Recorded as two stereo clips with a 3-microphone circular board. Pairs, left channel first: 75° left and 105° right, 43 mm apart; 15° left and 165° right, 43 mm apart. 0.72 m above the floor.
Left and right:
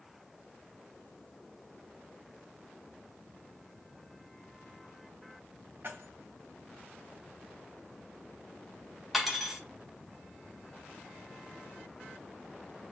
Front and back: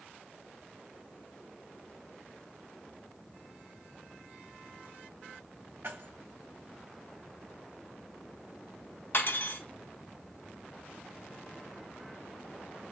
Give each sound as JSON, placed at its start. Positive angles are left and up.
{"t": 5.8, "sound": "keys jangling", "azimuth_deg": -140, "distance_m": 1.1}
{"t": 9.1, "sound": "cutlery clinking", "azimuth_deg": -20, "distance_m": 0.7}